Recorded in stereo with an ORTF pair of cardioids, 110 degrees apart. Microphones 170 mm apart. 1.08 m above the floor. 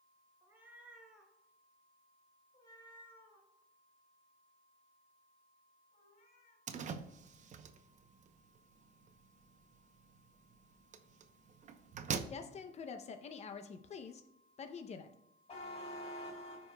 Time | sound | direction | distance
0.4 | a cat meowing | 15° right | 1.7 m
6.7 | a door slam | 45° right | 0.8 m
12.3 | a woman speaking | 40° left | 0.7 m
15.5 | a buzzer | 40° left | 2 m